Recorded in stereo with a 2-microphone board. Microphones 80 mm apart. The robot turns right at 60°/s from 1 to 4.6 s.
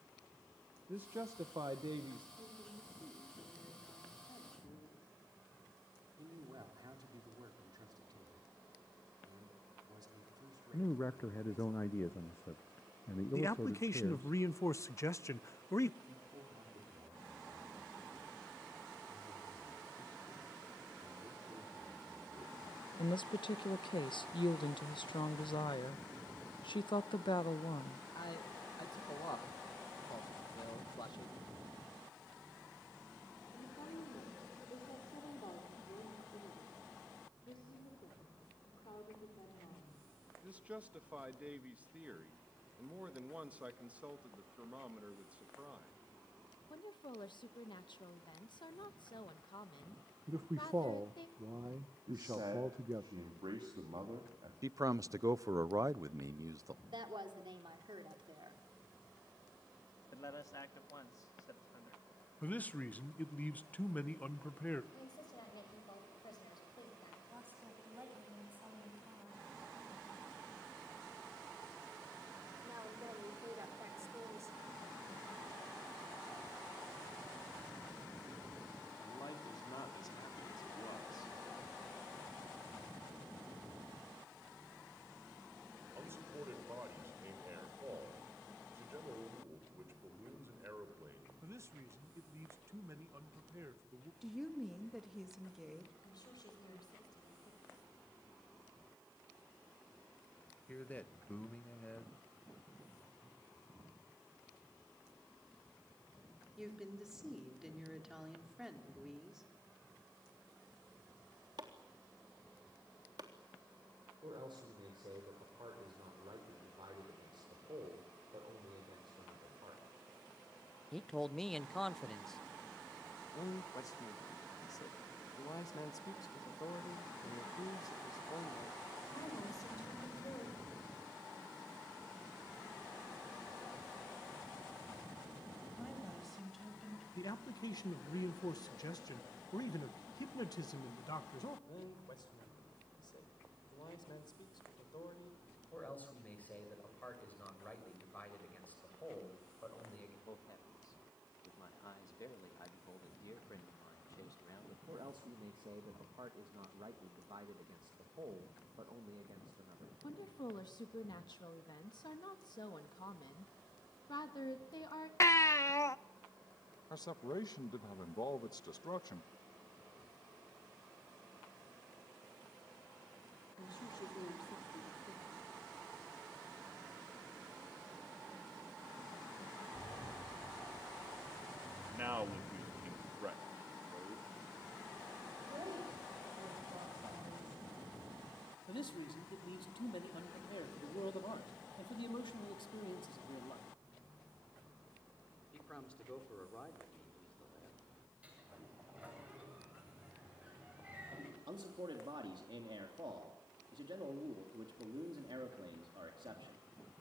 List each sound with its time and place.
0.9 s a man speaking: 155° right, 1.3 m; by 2.3 s 75° right, 1.3 m
2.4 s a woman speaking: 65° right, 4 m; by 5.1 s 70° left, 4 m
6.2 s a man speaking: 60° right (ahead or behind), 3 m
10.7 s a man speaking: 30° left (ahead or behind), 0.7 m
13.3 s a man speaking: 35° left (ahead or behind), 0.7 m
16.0 s a man speaking: 80° right, 4.5 m
23.0 s a woman speaking: 80° left, 0.7 m
28.1 s a man speaking: 60° left (ahead or behind), 1.8 m
33.5 s a woman speaking: 85° left, 4.5 m
40.4 s a man speaking: 20° right (ahead or behind), 1.7 m
46.7 s a woman speaking: 70° left (ahead or behind), 1.2 m
50.3 s a man speaking: 40° right (ahead or behind), 0.8 m
52.1 s a man speaking: 70° right (ahead or behind), 3 m
54.6 s a man speaking: 45° right (ahead or behind), 0.6 m
56.8 s a woman speaking: 75° right (ahead or behind), 3.5 m
60.1 s a man speaking: 45° left (ahead or behind), 1.6 m
62.4 s a man speaking: 20° left (ahead or behind), 1.2 m
64.9 s a woman speaking: 60° left (ahead or behind), 7 m
67.3 s a woman speaking: 20° right (ahead or behind), 9.5 m
72.6 s a woman speaking: 40° right (ahead or behind), 4 m
79.0 s a man speaking: 55° left (ahead or behind), 3 m
86.0 s a man speaking: 35° right (ahead or behind), 4 m
91.4 s a man speaking: 35° right (ahead or behind), 1.6 m
94.2 s a woman speaking: 5° right (ahead or behind), 1.8 m
96.0 s a woman speaking: 55° left (ahead or behind), 7.5 m
100.7 s a man speaking: 15° left (ahead or behind), 1.1 m
106.6 s a woman speaking: 5° right (ahead or behind), 4.5 m
111.6 s chopping: 60° right (ahead or behind), 3.5 m
114.2 s a man speaking: 80° right, 4.5 m
120.9 s a man speaking: 5° left (ahead or behind), 0.6 m
123.3 s a man speaking: 45° left (ahead or behind), 1.3 m
129.1 s a woman speaking: 50° left (ahead or behind), 6.5 m
135.8 s a woman speaking: centre (ahead or behind), 6.5 m
137.2 s a man speaking: 55° left (ahead or behind), 1.5 m
141.7 s a man speaking: 65° left (ahead or behind), 4.5 m
145.7 s a man speaking: 20° left (ahead or behind), 7 m
150.3 s a man speaking: 45° left (ahead or behind), 2 m
154.9 s a man speaking: 70° right (ahead or behind), 1.5 m
160.0 s a woman speaking: 65° left (ahead or behind), 1.8 m
165.2 s a baby crying: 40° left (ahead or behind), 0.6 m
166.9 s a man speaking: 55° left (ahead or behind), 1.0 m
173.6 s a woman speaking: 65° left (ahead or behind), 3 m
179.8 s a sliding door: 65° left (ahead or behind), 5.5 m
181.9 s a man speaking: 25° right (ahead or behind), 1.8 m
185.5 s a woman speaking: 85° right, 6 m
188.7 s a man speaking: 80° left, 3 m
195.5 s a man speaking: 15° left (ahead or behind), 3 m
198.2 s a sliding door: 15° right (ahead or behind), 9 m
201.5 s a man speaking: 70° right (ahead or behind), 3 m